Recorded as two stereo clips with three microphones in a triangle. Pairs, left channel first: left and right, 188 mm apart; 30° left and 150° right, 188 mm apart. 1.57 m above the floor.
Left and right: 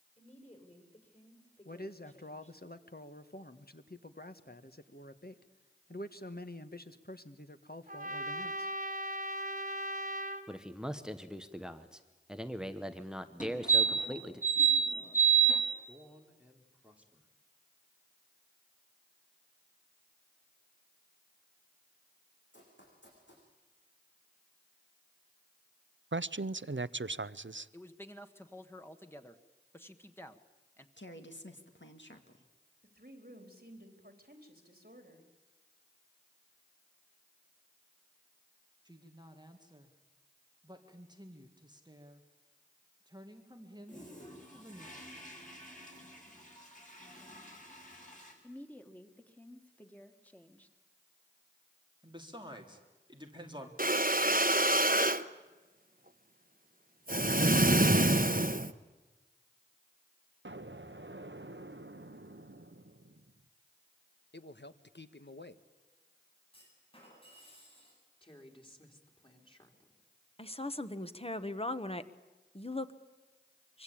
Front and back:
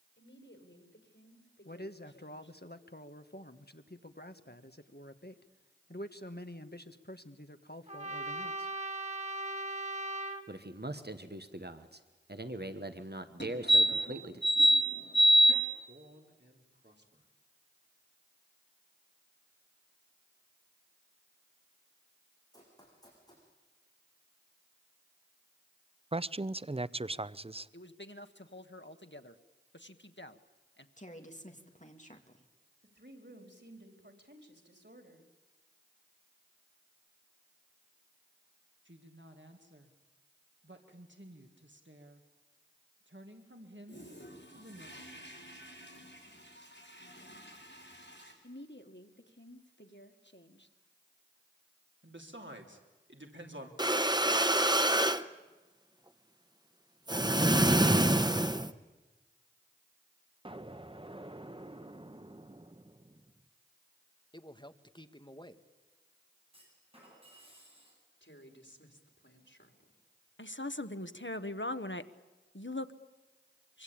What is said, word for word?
Immediately, the kings What began is, to after all, change this electoral reform, which the people grasp at as if it were a bait, and which so many ambitious persons either call for or denounce? But if he must introduce the gods, at any rate let him not dare so completely to... Go on and prosper. Questions and exercises. It was big enough to hold her altogether, but she peeped out, and Terry dismissed the plan sharply. The three rooms seemed in portentous disorder. She did not answer, but continued to stare, turning from him to the mirror. Immediately, the king's figure changed. And besides, it depends on... It will help to keep him away. Terry dismissed the plan sharply. I saw something was terribly wrong when I... You look...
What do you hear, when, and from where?
0.2 s a woman speaking: 35° left, 6 m
1.6 s a man speaking: 60° left, 1.3 m
7.9 s a trumpet: 115° right, 2 m
10.5 s a man speaking: 175° right, 1.1 m
13.4 s a fire alarm: 45° left, 4 m
15.9 s a man speaking: 175° right, 3.5 m
22.5 s running footsteps: 100° left, 7.5 m
26.1 s a man speaking: 90° right, 0.5 m
27.7 s a man speaking: 10° left, 1.2 m
31.0 s a woman speaking: 80° left, 2.0 m
32.8 s a woman speaking: 130° right, 4 m
38.9 s a woman speaking: 160° right, 2 m
43.9 s a toilet flushing: 45° left, 6 m
48.4 s a woman speaking: 10° left, 1.7 m
52.0 s a man speaking: 155° right, 3.5 m
53.8 s breathing: 90° right, 0.9 m
60.5 s an explosion: 85° right, 0.8 m
64.3 s a man speaking: 95° left, 1.2 m
66.5 s a clunk: 150° left, 10 m
68.2 s a woman speaking: 25° left, 3.5 m
70.4 s a woman speaking: 30° left, 1.1 m